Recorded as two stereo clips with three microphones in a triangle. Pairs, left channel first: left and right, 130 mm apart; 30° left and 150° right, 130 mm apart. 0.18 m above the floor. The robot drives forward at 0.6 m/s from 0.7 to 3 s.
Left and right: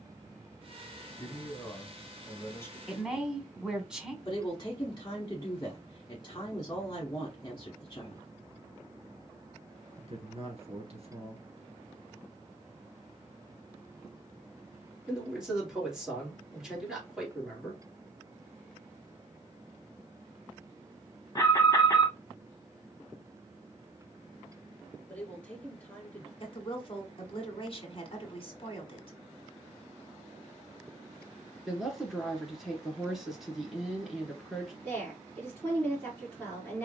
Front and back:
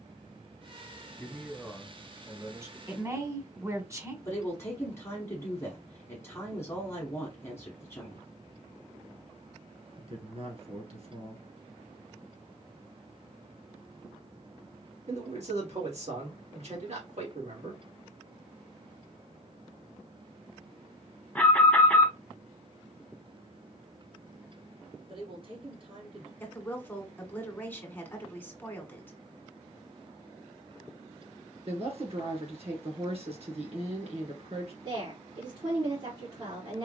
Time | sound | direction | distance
1.2 | a man speaking | 80° left | 1.0 m
2.9 | a woman speaking | 165° right | 1.1 m
4.2 | a woman speaking | 85° left | 1.2 m
10.0 | a man speaking | 120° right | 1.9 m
15.1 | a man speaking | 175° right | 3 m
21.4 | an alarm | 100° left | 1.2 m
25.1 | a woman speaking | 170° left | 2.5 m
26.4 | a woman speaking | 100° left | 1.5 m
31.7 | a woman speaking | 175° right | 2 m
34.9 | a woman speaking | 175° left | 3 m